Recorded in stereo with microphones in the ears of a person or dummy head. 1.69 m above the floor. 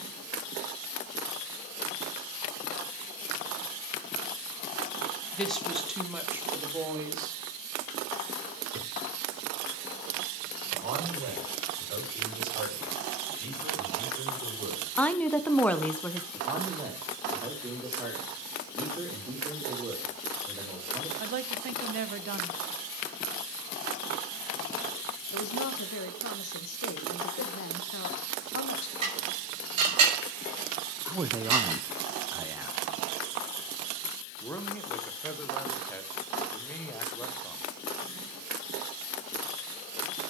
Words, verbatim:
This was too much for the boys. On the way, without being disheartened, deeper and deeper into the woods. I knew that the Morleys were his... On the way, without being disheartened, deeper and deeper into the woods. I'd like to think I've never done it. It was not a very promising state, and the good man felt pumped. How are they armed? I asked. Rooming it like a feather around the head, the maniac left on.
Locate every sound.
5.3 s a woman speaking: 5° left (ahead or behind), 1.8 m; by 7.4 s 20° right (ahead or behind), 3 m
8.7 s a drawer: 65° right (ahead or behind), 7.5 m
10.7 s a man speaking: 45° right (ahead or behind), 7.5 m
15.0 s a woman speaking: 10° left (ahead or behind), 1.0 m
16.3 s a man speaking: 20° right (ahead or behind), 3.5 m
21.2 s a woman speaking: 50° right (ahead or behind), 1.0 m
25.3 s a woman speaking: 65° left (ahead or behind), 1.6 m
29.0 s dishes clattering: 35° right (ahead or behind), 6 m
31.1 s a man speaking: 15° right (ahead or behind), 0.7 m
34.4 s a man speaking: 15° left (ahead or behind), 1.6 m